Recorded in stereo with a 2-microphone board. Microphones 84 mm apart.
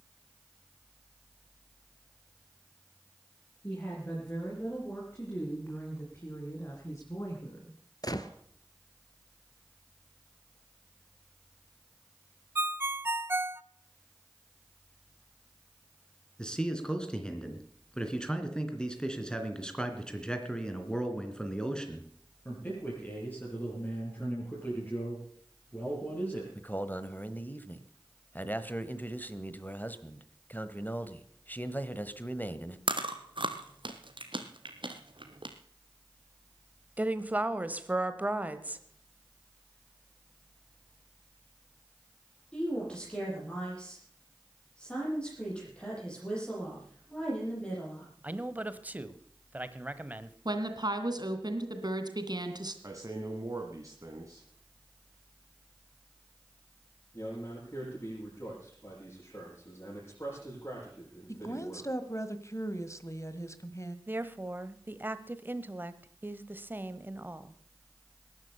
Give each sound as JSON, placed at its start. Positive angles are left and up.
{"t": 3.6, "sound": "a woman speaking", "side_deg": 25, "distance_m": 4.5}
{"t": 8.0, "sound": "a gunshot", "side_deg": 50, "distance_m": 1.4}
{"t": 12.6, "sound": "a ringtone", "side_deg": -30, "distance_m": 0.7}
{"t": 16.4, "sound": "a man speaking", "side_deg": 10, "distance_m": 2.5}
{"t": 22.4, "sound": "a man speaking", "side_deg": 25, "distance_m": 5.5}
{"t": 26.6, "sound": "a man speaking", "side_deg": 20, "distance_m": 1.2}
{"t": 32.9, "sound": "chewing", "side_deg": -80, "distance_m": 1.7}
{"t": 37.0, "sound": "a woman speaking", "side_deg": -20, "distance_m": 1.0}
{"t": 42.5, "sound": "a woman speaking", "side_deg": 10, "distance_m": 10.0}
{"t": 48.2, "sound": "a man speaking", "side_deg": -20, "distance_m": 1.1}
{"t": 50.5, "sound": "a woman speaking", "side_deg": -60, "distance_m": 2.5}
{"t": 52.8, "sound": "a man speaking", "side_deg": -40, "distance_m": 2.0}
{"t": 57.1, "sound": "a man speaking", "side_deg": 35, "distance_m": 8.0}
{"t": 61.3, "sound": "a woman speaking", "side_deg": 35, "distance_m": 1.4}
{"t": 64.1, "sound": "a woman speaking", "side_deg": -25, "distance_m": 1.0}